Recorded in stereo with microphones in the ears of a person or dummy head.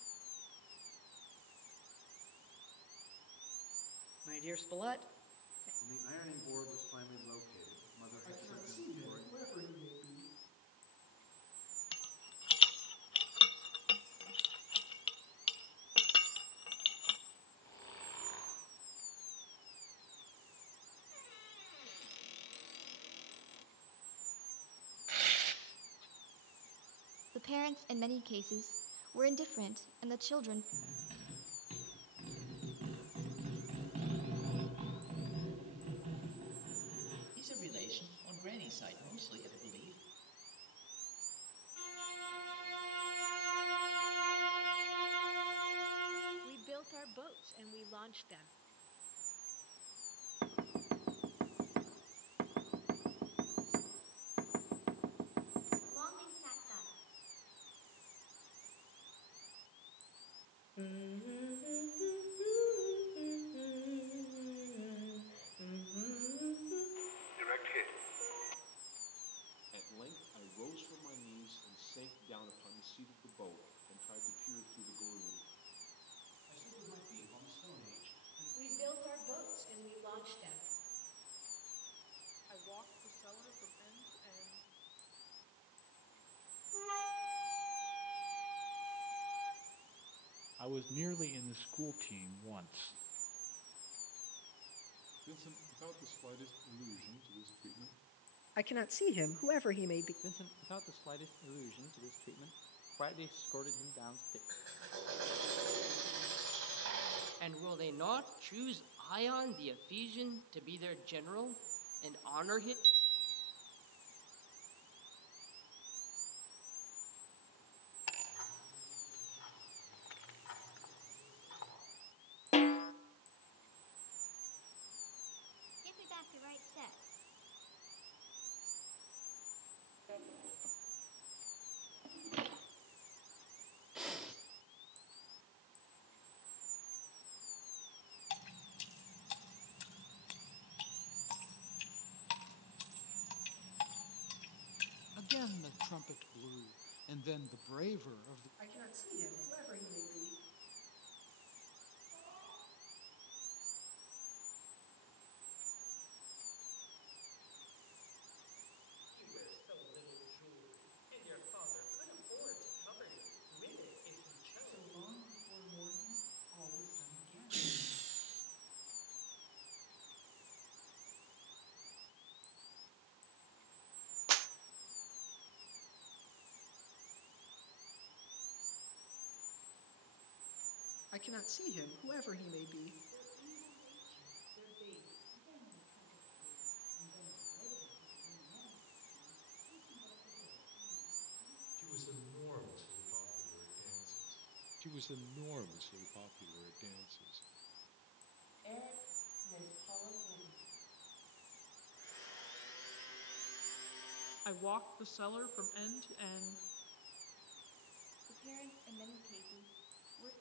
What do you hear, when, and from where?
4.2 s a man speaking: centre (ahead or behind), 1.8 m
5.8 s a man speaking: 70° left (ahead or behind), 3.5 m
8.2 s a man speaking: 30° left (ahead or behind), 9.5 m
11.9 s a rattle: 20° left (ahead or behind), 0.6 m
17.6 s snoring: 15° left (ahead or behind), 8 m
21.1 s a squeak: 60° left (ahead or behind), 1.9 m
25.1 s tearing paper: 30° right (ahead or behind), 1.2 m
27.4 s a woman speaking: 75° right (ahead or behind), 0.7 m
30.7 s cutlery clinking: 35° right (ahead or behind), 6.5 m
37.4 s a man speaking: 45° right (ahead or behind), 6.5 m
41.8 s a violin: 75° right (ahead or behind), 10 m
46.4 s a woman speaking: 5° right (ahead or behind), 0.9 m
50.4 s knocking: 45° right (ahead or behind), 1.1 m
55.9 s a woman speaking: 80° right, 6 m
60.8 s singing: 25° left (ahead or behind), 3 m
67.0 s a man speaking: 45° left (ahead or behind), 2.5 m
69.7 s a man speaking: 25° left (ahead or behind), 2.5 m
76.5 s a man speaking: 40° right (ahead or behind), 7 m
78.5 s a woman speaking: 50° right (ahead or behind), 6.5 m
82.5 s a woman speaking: 20° left (ahead or behind), 2.5 m
86.7 s a flute: 5° right (ahead or behind), 4 m
90.6 s a man speaking: 10° right (ahead or behind), 1.1 m
95.3 s a man speaking: 25° right (ahead or behind), 3 m
98.6 s a man speaking: 50° left (ahead or behind), 0.5 m
100.2 s a man speaking: 25° left (ahead or behind), 1.1 m
104.5 s a drill: 65° right (ahead or behind), 5.5 m
107.4 s a man speaking: 75° right (ahead or behind), 1.4 m
112.8 s a chime: 30° right (ahead or behind), 0.7 m
118.1 s ticking: 55° left (ahead or behind), 5.5 m
122.5 s a snare drum: 30° left (ahead or behind), 0.9 m
125.8 s a woman speaking: 85° right, 1.8 m
130.1 s a drawer: 30° right (ahead or behind), 0.8 m
133.9 s breathing: 5° right (ahead or behind), 0.9 m
138.3 s dripping: 20° left (ahead or behind), 1.2 m
145.2 s a woman speaking: 80° left, 0.7 m
148.6 s a man speaking: 80° right, 7 m
152.1 s a cat meowing: 40° right (ahead or behind), 7.5 m
159.1 s a woman speaking: 85° left, 5.5 m
164.7 s a woman speaking: 10° right (ahead or behind), 10 m
167.5 s laughter: 30° right (ahead or behind), 0.7 m
174.3 s a clap: 75° right (ahead or behind), 0.5 m
181.1 s a man speaking: 75° left (ahead or behind), 1.7 m
183.1 s a woman speaking: 80° right, 5 m
185.3 s a woman speaking: 55° right (ahead or behind), 6.5 m
191.8 s a man speaking: 75° left (ahead or behind), 6.5 m
194.8 s a man speaking: 30° right (ahead or behind), 1.0 m
198.6 s a woman speaking: 25° left (ahead or behind), 6.5 m
201.9 s a blender: 10° left (ahead or behind), 7.5 m
204.4 s a woman speaking: 80° left, 1.4 m
208.3 s a woman speaking: centre (ahead or behind), 3 m